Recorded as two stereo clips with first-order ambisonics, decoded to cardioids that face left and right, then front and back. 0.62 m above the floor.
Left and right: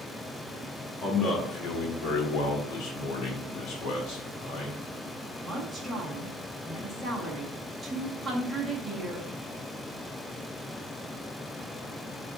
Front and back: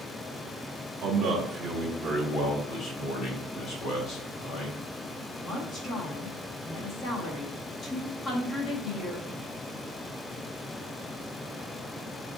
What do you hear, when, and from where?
1.0 s a man speaking: 130° left, 0.9 m; by 4.8 s 45° left, 2.5 m
5.4 s a woman speaking: 10° right, 1.0 m